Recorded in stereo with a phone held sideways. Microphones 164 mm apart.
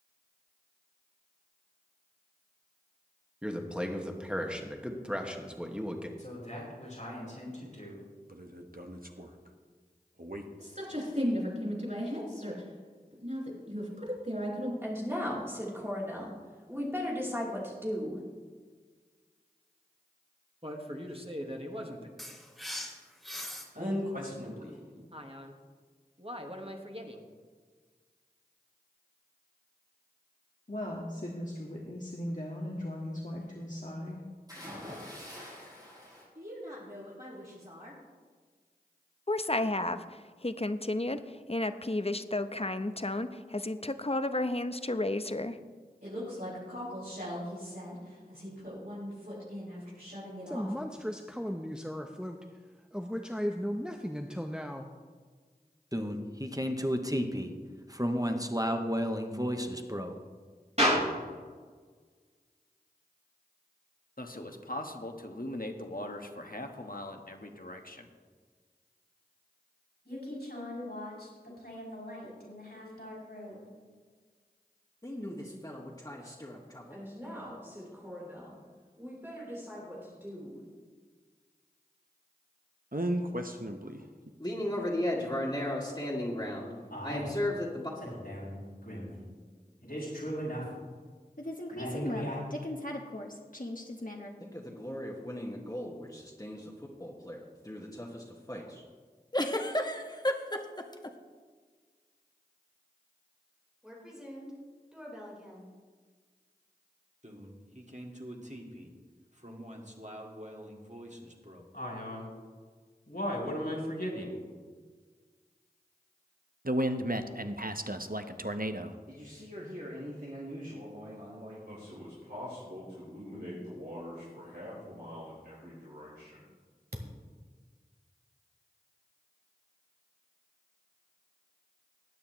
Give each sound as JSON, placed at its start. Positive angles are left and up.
{"t": 3.4, "sound": "a man speaking", "side_deg": -5, "distance_m": 1.3}
{"t": 6.2, "sound": "a man speaking", "side_deg": 50, "distance_m": 5.5}
{"t": 8.3, "sound": "a man speaking", "side_deg": -60, "distance_m": 1.2}
{"t": 10.6, "sound": "a woman speaking", "side_deg": -50, "distance_m": 4.5}
{"t": 14.8, "sound": "a woman speaking", "side_deg": -15, "distance_m": 3.0}
{"t": 20.6, "sound": "a man speaking", "side_deg": -35, "distance_m": 1.3}
{"t": 22.2, "sound": "a bird", "side_deg": 0, "distance_m": 1.9}
{"t": 23.8, "sound": "a man speaking", "side_deg": -60, "distance_m": 4.0}
{"t": 25.1, "sound": "a man speaking", "side_deg": -35, "distance_m": 1.3}
{"t": 30.7, "sound": "a woman speaking", "side_deg": 50, "distance_m": 1.4}
{"t": 34.5, "sound": "a splash", "side_deg": -25, "distance_m": 5.5}
{"t": 36.4, "sound": "a woman speaking", "side_deg": -65, "distance_m": 2.5}
{"t": 39.3, "sound": "a woman speaking", "side_deg": 35, "distance_m": 0.5}
{"t": 46.0, "sound": "a woman speaking", "side_deg": -65, "distance_m": 5.5}
{"t": 50.5, "sound": "a man speaking", "side_deg": -5, "distance_m": 0.6}
{"t": 55.9, "sound": "a man speaking", "side_deg": -20, "distance_m": 0.8}
{"t": 60.8, "sound": "a clap", "side_deg": -45, "distance_m": 4.0}
{"t": 64.2, "sound": "a man speaking", "side_deg": 60, "distance_m": 1.1}
{"t": 70.0, "sound": "a woman speaking", "side_deg": 85, "distance_m": 6.0}
{"t": 75.0, "sound": "a man speaking", "side_deg": 25, "distance_m": 1.4}
{"t": 76.9, "sound": "a woman speaking", "side_deg": -15, "distance_m": 3.0}
{"t": 82.9, "sound": "a man speaking", "side_deg": -60, "distance_m": 0.7}
{"t": 84.4, "sound": "a man speaking", "side_deg": 25, "distance_m": 1.8}
{"t": 86.9, "sound": "a man speaking", "side_deg": 70, "distance_m": 5.5}
{"t": 91.4, "sound": "a woman speaking", "side_deg": 55, "distance_m": 1.0}
{"t": 94.4, "sound": "a man speaking", "side_deg": 20, "distance_m": 1.2}
{"t": 99.3, "sound": "a giggle", "side_deg": 25, "distance_m": 0.8}
{"t": 103.8, "sound": "a woman speaking", "side_deg": -5, "distance_m": 3.5}
{"t": 107.2, "sound": "a man speaking", "side_deg": -45, "distance_m": 1.7}
{"t": 111.7, "sound": "a man speaking", "side_deg": 70, "distance_m": 3.0}
{"t": 116.7, "sound": "a man speaking", "side_deg": -60, "distance_m": 0.7}
{"t": 119.1, "sound": "a man speaking", "side_deg": -55, "distance_m": 2.0}
{"t": 121.7, "sound": "a man speaking", "side_deg": -80, "distance_m": 4.0}
{"t": 126.9, "sound": "a thud", "side_deg": -70, "distance_m": 1.4}